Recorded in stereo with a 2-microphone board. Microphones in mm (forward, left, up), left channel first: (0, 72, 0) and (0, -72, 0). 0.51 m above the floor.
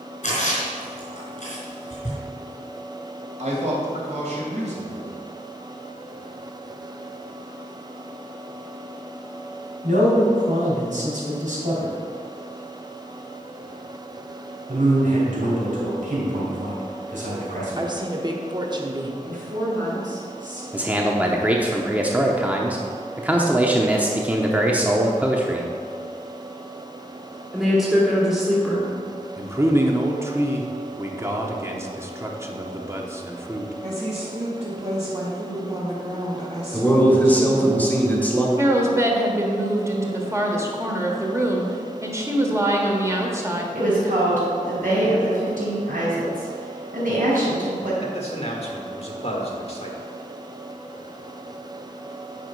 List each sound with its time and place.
0.2 s a splash: 55° left (ahead or behind), 3.5 m
3.4 s a man speaking: 55° right (ahead or behind), 2.5 m
9.8 s a man speaking: 60° right (ahead or behind), 3 m
14.7 s a man speaking: 65° right (ahead or behind), 2.5 m
17.8 s a woman speaking: 30° right (ahead or behind), 0.9 m
19.2 s a woman speaking: 70° right (ahead or behind), 3.5 m
20.7 s a man speaking: 10° right (ahead or behind), 0.7 m
27.5 s a woman speaking: centre (ahead or behind), 1.5 m
29.4 s a man speaking: 20° right (ahead or behind), 0.9 m
33.8 s a woman speaking: 45° right (ahead or behind), 2.5 m
36.7 s a man speaking: 10° left (ahead or behind), 1.6 m
38.6 s a woman speaking: 20° right (ahead or behind), 1.4 m
43.7 s a woman speaking: 75° right (ahead or behind), 3.5 m
48.0 s a man speaking: 45° left (ahead or behind), 1.5 m